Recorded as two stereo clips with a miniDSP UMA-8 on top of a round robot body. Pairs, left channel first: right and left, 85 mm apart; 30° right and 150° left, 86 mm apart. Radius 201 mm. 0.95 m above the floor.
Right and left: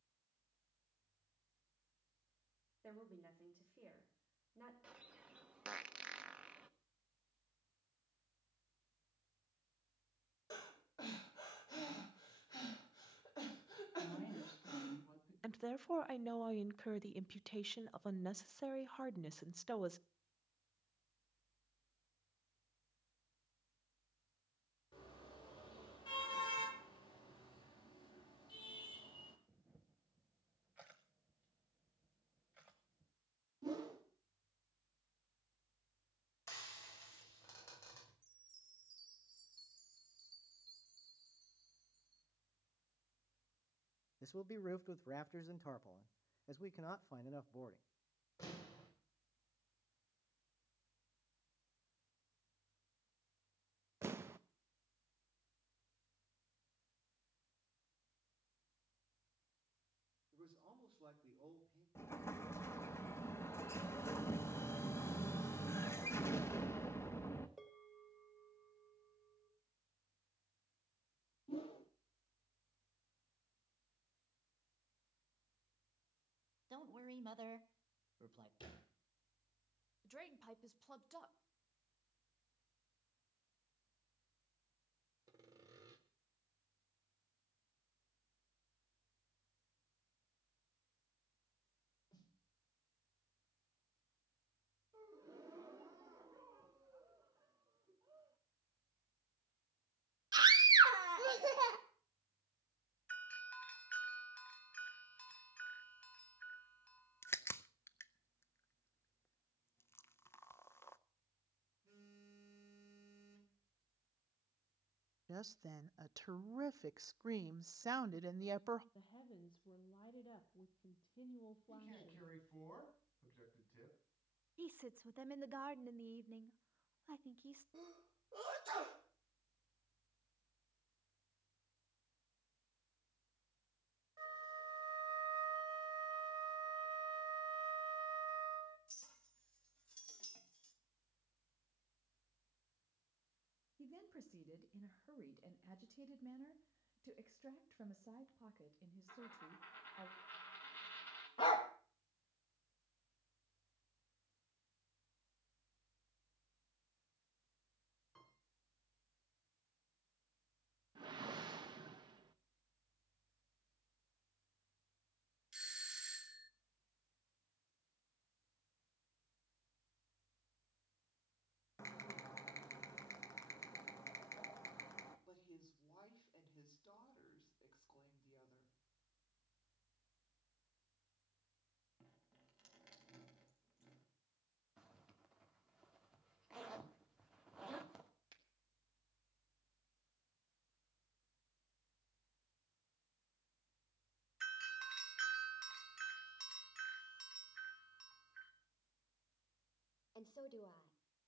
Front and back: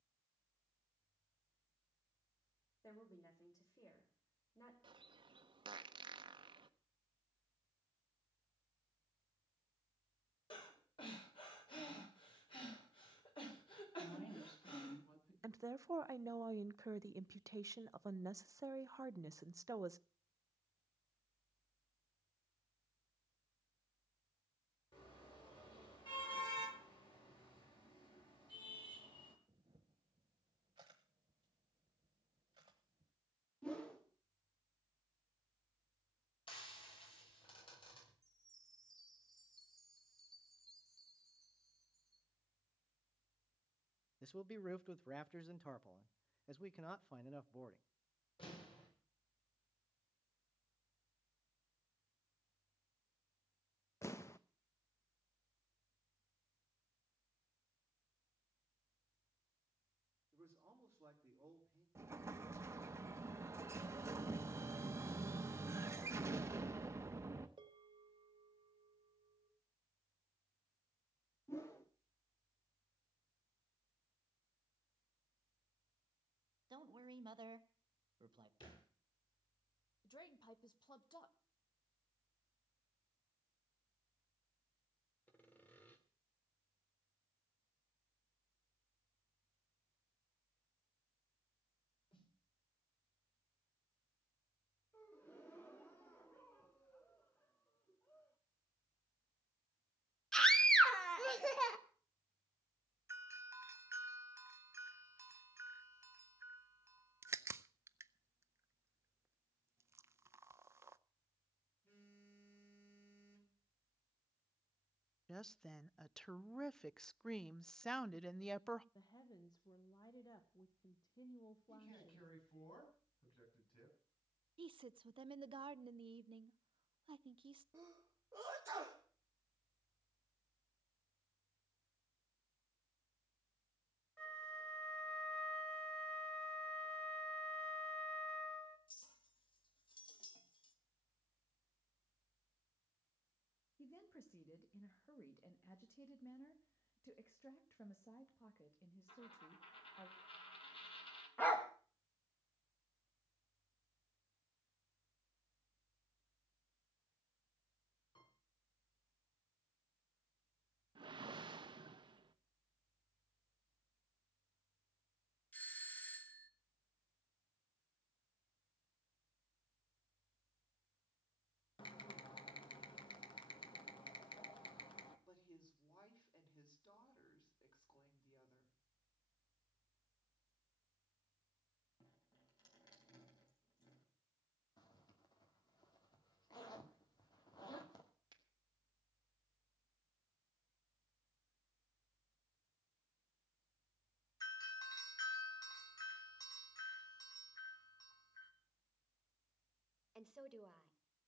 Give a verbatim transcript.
There will be nothing to fear. Not And therefore I know I incur the imputation of unnecessary hardness and stoicism. This will be roofed with rafters and tarpaulin, as we cannot find enough boarding. It was almost like the old painting. Don't worry, Mother, replied. The drain pipe is plugged up. Just then a terrific scream sounded in the upper hall. The heavens were lighted up with continual flashes. You can't carry four, objected Tip. He sits with them in the garden in the evening. I think he's... He then proceeded in a hurried and agitated manner to extract from a side pocket in his surtout a... But his wife and his daughters, exclaimed the other. And so do I.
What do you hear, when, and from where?
2.8 s a woman speaking: 20° left, 5.5 m
4.8 s a bird: 165° left, 1.1 m
10.5 s breathing: 45° right, 5 m
14.0 s a woman speaking: 30° right, 9 m
15.4 s a woman speaking: 175° right, 0.9 m
24.9 s a car horn: 50° right, 8 m
29.5 s a camera shutter: 165° left, 0.8 m
33.6 s a whoosh: 45° left, 2.5 m
36.5 s frying: 30° right, 7 m
38.2 s a chime: 55° left, 1.1 m
44.2 s a man speaking: 105° right, 0.7 m
48.4 s an explosion: 35° right, 6.5 m
54.0 s an explosion: 30° left, 0.5 m
60.3 s a man speaking: 85° left, 4 m
62.0 s an explosion: 150° right, 0.7 m
67.6 s a bell: 175° left, 1.4 m
71.5 s a whoosh: 90° right, 0.8 m
76.7 s a man speaking: 120° left, 1.3 m
78.6 s a thud: 60° right, 7.5 m
80.0 s a woman speaking: straight ahead, 1.6 m
85.3 s sawing: 40° left, 1.6 m
92.1 s a snare drum: 45° right, 4.5 m
94.9 s a gasp: 40° left, 0.5 m
100.3 s a scream: 50° left, 2 m
103.1 s a doorbell: 160° right, 1.8 m
107.2 s a crack: 150° right, 0.7 m
111.8 s a phone buzzing: 40° left, 4.5 m
115.3 s a woman speaking: 50° left, 0.5 m
119.0 s a woman speaking: 70° right, 1.3 m
121.7 s a man speaking: 20° right, 8.5 m
124.6 s a woman speaking: 160° left, 0.6 m
127.7 s a sneeze: 90° left, 2 m
134.2 s a flute: 45° left, 1.6 m
138.9 s a clink: 10° right, 1.7 m
143.8 s a woman speaking: 30° left, 1.5 m
149.1 s a dropped coin: 20° right, 3 m
151.4 s a dog barking: 100° right, 1.2 m
158.2 s a piano: 5° right, 6.5 m
160.9 s a whoosh: 125° left, 1.0 m
165.5 s a doorbell: 15° left, 1.5 m
171.8 s typing on a keyboard: 35° right, 1.9 m
175.3 s a woman speaking: 60° right, 4.5 m
182.0 s dripping: 10° left, 5.5 m
184.8 s a zipper: 10° left, 2.5 m
188.3 s a finger snap: 115° left, 2.5 m
194.4 s a doorbell: 10° left, 3.5 m
200.2 s a woman speaking: 125° right, 1.4 m